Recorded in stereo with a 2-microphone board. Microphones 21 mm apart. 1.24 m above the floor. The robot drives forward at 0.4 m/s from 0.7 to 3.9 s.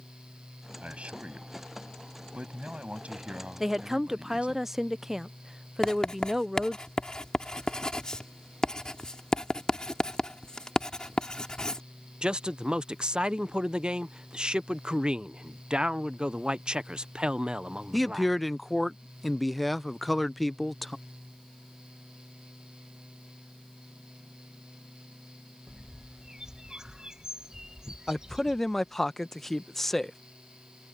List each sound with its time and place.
0.8 s a man speaking: 75° right (ahead or behind); by 4.6 s 70° right (ahead or behind)
3.6 s a woman speaking: 15° right (ahead or behind)
5.8 s writing: 40° left (ahead or behind)
12.2 s a man speaking: 45° right (ahead or behind)
17.9 s a man speaking: centre (ahead or behind)
25.7 s a bird: 30° right (ahead or behind)
28.1 s a man speaking: 10° left (ahead or behind)